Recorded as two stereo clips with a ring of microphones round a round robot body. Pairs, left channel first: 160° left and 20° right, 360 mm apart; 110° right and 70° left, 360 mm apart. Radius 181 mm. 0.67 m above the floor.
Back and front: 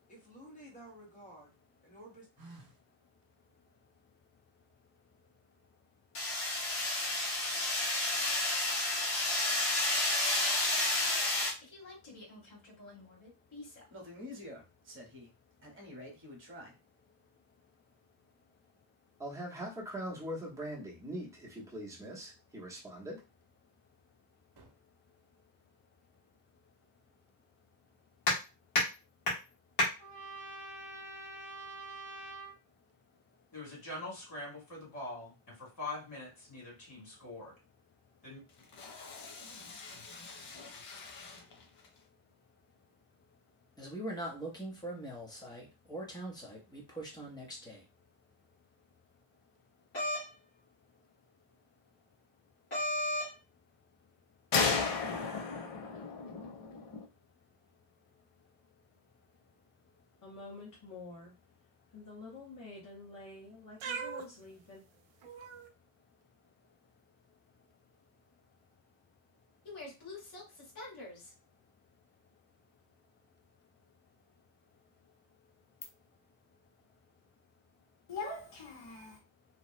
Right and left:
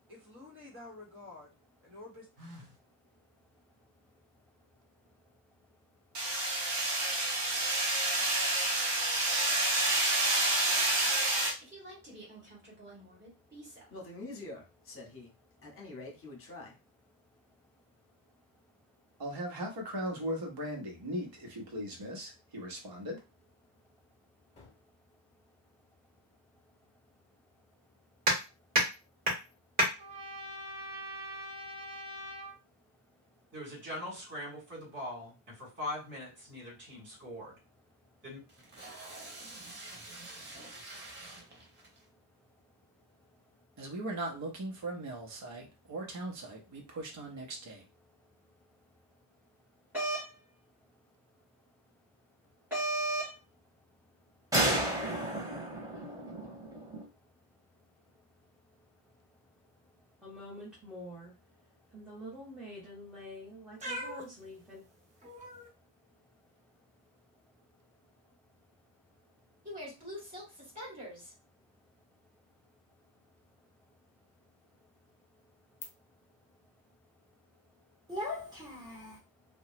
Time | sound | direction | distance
0.1 | a woman speaking | 100° left | 1.3 m
2.4 | a phone buzzing | 40° left | 1.5 m
6.2 | hammering | 105° left | 0.9 m
11.6 | a woman speaking | 125° left | 1.9 m
13.9 | a man speaking | 70° right | 1.0 m
19.2 | a man speaking | 60° left | 0.9 m
24.6 | a gunshot | 40° right | 0.8 m
28.3 | hammering | 135° left | 1.5 m
30.0 | a trumpet | 90° left | 0.8 m
33.5 | a woman speaking | 125° left | 2 m
38.5 | tape being pulled | 130° left | 0.7 m
43.8 | a man speaking | 80° left | 0.8 m
49.9 | a doorbell | 145° left | 1.7 m
54.5 | a gunshot | 145° left | 0.6 m
60.2 | a woman speaking | 155° left | 0.9 m
63.8 | a cat meowing | 5° right | 0.6 m
69.7 | a woman speaking | 135° left | 1.8 m
75.8 | a ringtone | 165° right | 0.8 m
78.1 | a child speaking | 145° left | 1.5 m